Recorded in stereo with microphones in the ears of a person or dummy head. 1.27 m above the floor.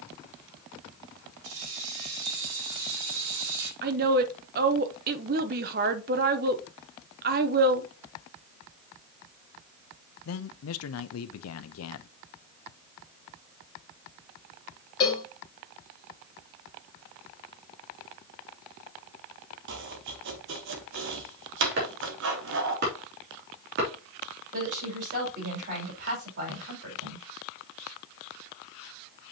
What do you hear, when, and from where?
1.4 s keys jangling: 80° right, 5 m; by 3.7 s 75° right (ahead or behind), 3.5 m
3.8 s a woman speaking: 45° right (ahead or behind), 0.6 m
10.2 s a man speaking: 85° left, 0.6 m
15.0 s a cowbell: 25° left (ahead or behind), 1.1 m
19.7 s chopping: 60° right (ahead or behind), 1.3 m
21.8 s chopping: 50° right (ahead or behind), 3 m
24.5 s a woman speaking: 55° right (ahead or behind), 5.5 m